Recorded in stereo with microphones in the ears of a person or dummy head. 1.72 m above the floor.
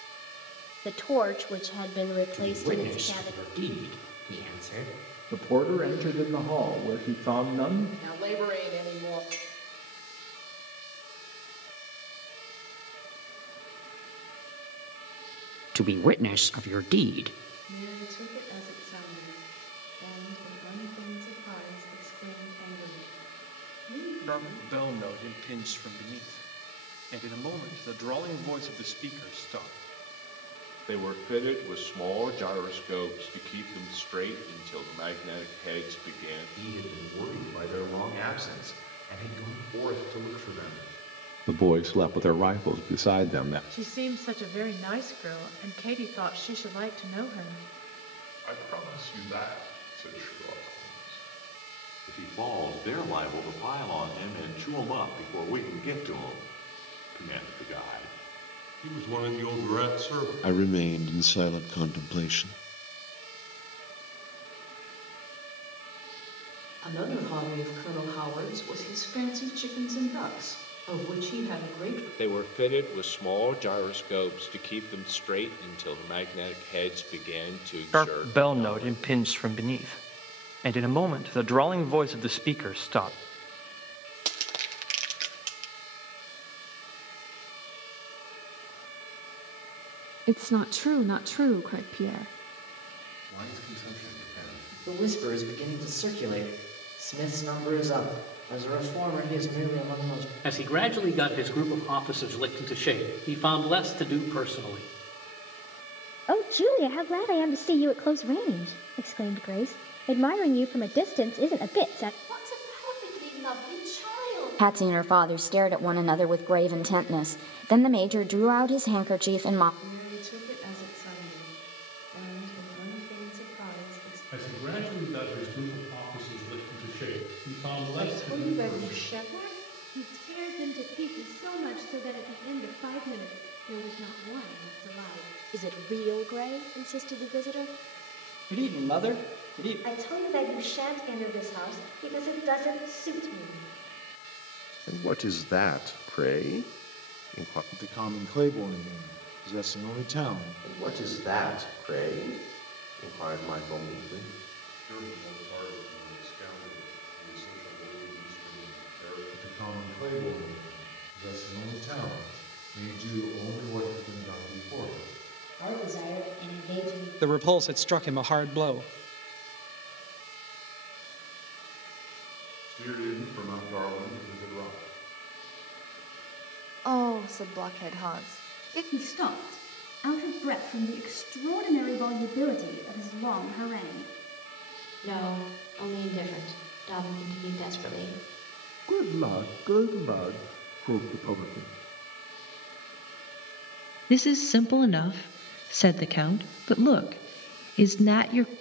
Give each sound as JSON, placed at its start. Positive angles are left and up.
{"t": 0.8, "sound": "a woman speaking", "side_deg": 5, "distance_m": 1.2}
{"t": 2.3, "sound": "a woman speaking", "side_deg": -50, "distance_m": 6.5}
{"t": 5.3, "sound": "a man speaking", "side_deg": -15, "distance_m": 2.5}
{"t": 8.0, "sound": "a woman speaking", "side_deg": -35, "distance_m": 5.0}
{"t": 9.3, "sound": "a clink", "side_deg": -65, "distance_m": 7.0}
{"t": 15.8, "sound": "a woman speaking", "side_deg": -55, "distance_m": 0.5}
{"t": 17.7, "sound": "a woman speaking", "side_deg": -60, "distance_m": 7.5}
{"t": 24.3, "sound": "a man speaking", "side_deg": -70, "distance_m": 2.5}
{"t": 30.9, "sound": "a man speaking", "side_deg": -20, "distance_m": 3.0}
{"t": 36.6, "sound": "a man speaking", "side_deg": -70, "distance_m": 8.0}
{"t": 41.5, "sound": "a man speaking", "side_deg": -50, "distance_m": 0.6}
{"t": 43.7, "sound": "a woman speaking", "side_deg": -60, "distance_m": 2.5}
{"t": 48.4, "sound": "a man speaking", "side_deg": -65, "distance_m": 7.0}
{"t": 52.1, "sound": "a man speaking", "side_deg": 40, "distance_m": 3.5}
{"t": 58.8, "sound": "a man speaking", "side_deg": -85, "distance_m": 5.0}
{"t": 60.4, "sound": "a man speaking", "side_deg": 40, "distance_m": 0.6}
{"t": 66.8, "sound": "a woman speaking", "side_deg": -10, "distance_m": 7.0}
{"t": 72.2, "sound": "a man speaking", "side_deg": 45, "distance_m": 1.3}
{"t": 77.9, "sound": "a man speaking", "side_deg": -5, "distance_m": 0.7}
{"t": 84.2, "sound": "crushing", "side_deg": -55, "distance_m": 1.7}
{"t": 90.3, "sound": "a woman speaking", "side_deg": -75, "distance_m": 0.5}
{"t": 93.3, "sound": "a man speaking", "side_deg": -60, "distance_m": 9.0}
{"t": 94.9, "sound": "a man speaking", "side_deg": -30, "distance_m": 7.0}
{"t": 100.4, "sound": "a man speaking", "side_deg": 15, "distance_m": 3.5}
{"t": 106.3, "sound": "a woman speaking", "side_deg": 15, "distance_m": 0.6}
{"t": 112.2, "sound": "a woman speaking", "side_deg": -20, "distance_m": 8.0}
{"t": 114.6, "sound": "a woman speaking", "side_deg": -20, "distance_m": 0.7}
{"t": 119.8, "sound": "a woman speaking", "side_deg": -50, "distance_m": 7.0}
{"t": 124.3, "sound": "a man speaking", "side_deg": -20, "distance_m": 8.0}
{"t": 128.0, "sound": "a woman speaking", "side_deg": -45, "distance_m": 6.0}
{"t": 129.3, "sound": "a woman speaking", "side_deg": -70, "distance_m": 4.0}
{"t": 135.5, "sound": "a woman speaking", "side_deg": -50, "distance_m": 2.0}
{"t": 138.5, "sound": "a man speaking", "side_deg": -25, "distance_m": 3.5}
{"t": 139.8, "sound": "a woman speaking", "side_deg": -65, "distance_m": 8.0}
{"t": 144.9, "sound": "a man speaking", "side_deg": 55, "distance_m": 0.7}
{"t": 147.7, "sound": "a man speaking", "side_deg": -30, "distance_m": 1.2}
{"t": 150.6, "sound": "a man speaking", "side_deg": -15, "distance_m": 5.5}
{"t": 154.9, "sound": "a man speaking", "side_deg": -65, "distance_m": 9.0}
{"t": 159.3, "sound": "a man speaking", "side_deg": -30, "distance_m": 7.0}
{"t": 165.6, "sound": "a woman speaking", "side_deg": 40, "distance_m": 9.5}
{"t": 167.2, "sound": "a man speaking", "side_deg": -40, "distance_m": 0.6}
{"t": 172.7, "sound": "a man speaking", "side_deg": -20, "distance_m": 7.5}
{"t": 176.8, "sound": "a woman speaking", "side_deg": -15, "distance_m": 1.2}
{"t": 178.9, "sound": "a woman speaking", "side_deg": 55, "distance_m": 3.5}
{"t": 185.0, "sound": "a woman speaking", "side_deg": 30, "distance_m": 6.5}
{"t": 188.9, "sound": "a man speaking", "side_deg": -60, "distance_m": 1.6}
{"t": 194.1, "sound": "a woman speaking", "side_deg": 60, "distance_m": 0.8}